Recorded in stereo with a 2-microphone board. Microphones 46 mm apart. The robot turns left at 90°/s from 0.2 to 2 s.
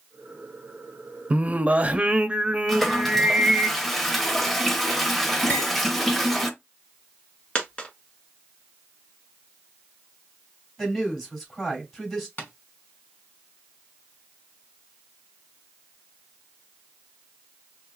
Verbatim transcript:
The news was cried through this.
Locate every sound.
1.3 s singing: 65° right, 0.5 m; by 3.7 s 130° right, 0.5 m
2.7 s a toilet flushing: 5° left (ahead or behind), 0.8 m
5.5 s cutlery clinking: 30° left (ahead or behind), 2.5 m
7.5 s a dropped coin: 25° left (ahead or behind), 1.1 m
10.8 s a woman speaking: 5° left (ahead or behind), 3 m
12.4 s tapping: 35° left (ahead or behind), 1.9 m